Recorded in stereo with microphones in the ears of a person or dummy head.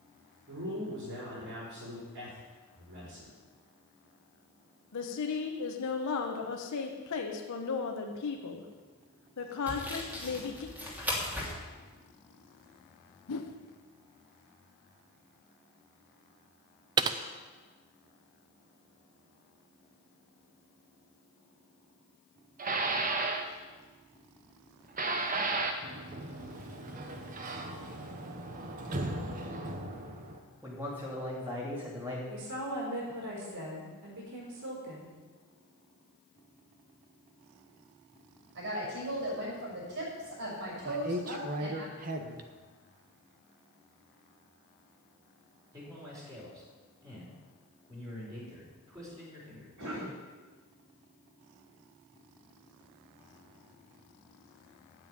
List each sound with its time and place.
0.5 s a man speaking: 75° right (ahead or behind), 5 m
4.9 s a woman speaking: 75° left (ahead or behind), 1.7 m
9.7 s sawing: 10° right (ahead or behind), 3 m
13.3 s a whoosh: 75° left (ahead or behind), 1.1 m
17.0 s typing on a keyboard: 25° right (ahead or behind), 0.5 m
22.6 s dishes clattering: 40° right (ahead or behind), 1.1 m
25.8 s a sliding door: 45° right (ahead or behind), 1.3 m
30.6 s a man speaking: 10° right (ahead or behind), 3 m
32.3 s a woman speaking: 70° right (ahead or behind), 4.5 m
38.5 s a woman speaking: 65° right (ahead or behind), 6.5 m
40.9 s a man speaking: 45° right (ahead or behind), 1.4 m
45.7 s a man speaking: 20° right (ahead or behind), 4.5 m
49.8 s a cough: 80° right, 5.5 m